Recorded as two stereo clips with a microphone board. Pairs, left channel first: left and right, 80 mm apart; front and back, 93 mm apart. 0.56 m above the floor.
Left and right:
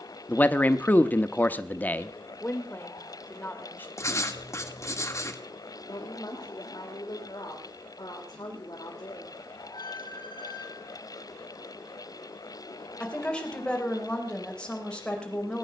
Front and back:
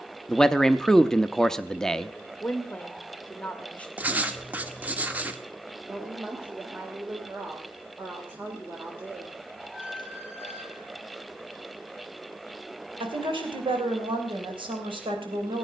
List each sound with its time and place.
0.3 s a man speaking: 75° left, 0.6 m
2.4 s a woman speaking: 60° left, 1.3 m
4.0 s writing: 115° left, 1.3 m
5.8 s a woman speaking: 115° left, 2.0 m
9.7 s a squeak: 105° left, 3.5 m
13.0 s a woman speaking: 170° left, 3 m